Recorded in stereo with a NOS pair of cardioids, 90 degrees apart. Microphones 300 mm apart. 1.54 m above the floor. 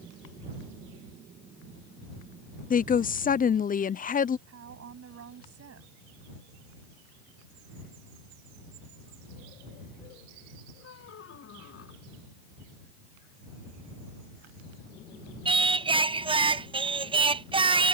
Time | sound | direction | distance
2.7 | a woman speaking | 30° left | ?
4.5 | a woman speaking | 55° right | ?
10.8 | a squeak | 50° left | ?
15.4 | singing | 15° right | ?